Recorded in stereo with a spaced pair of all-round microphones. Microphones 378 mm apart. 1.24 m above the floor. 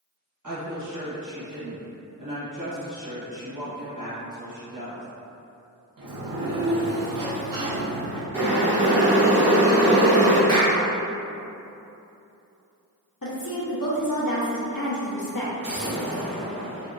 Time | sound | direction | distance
0.4 | a woman speaking | 55° right (ahead or behind) | 1.3 m
6.0 | a sliding door | 60° right (ahead or behind) | 0.6 m
8.3 | boiling | 10° left (ahead or behind) | 1.8 m
10.5 | a clap | 10° left (ahead or behind) | 1.0 m
13.2 | a woman speaking | 65° left (ahead or behind) | 0.9 m
15.6 | an explosion | 30° left (ahead or behind) | 1.6 m